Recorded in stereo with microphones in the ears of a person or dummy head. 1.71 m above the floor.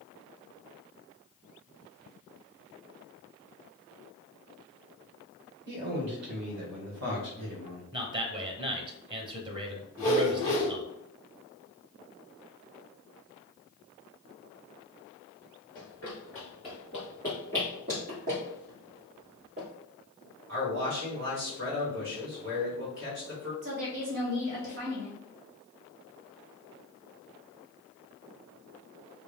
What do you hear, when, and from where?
5.7 s a man speaking: 55° right (ahead or behind), 1.9 m; by 7.8 s 50° right (ahead or behind), 1.4 m
7.9 s a man speaking: 25° right (ahead or behind), 0.9 m
10.0 s a whoosh: 10° left (ahead or behind), 1.2 m
15.8 s running footsteps: 10° left (ahead or behind), 2.0 m; by 19.7 s 55° right (ahead or behind), 2.5 m
20.5 s a man speaking: 60° right (ahead or behind), 1.8 m
23.6 s a woman speaking: 55° right (ahead or behind), 0.9 m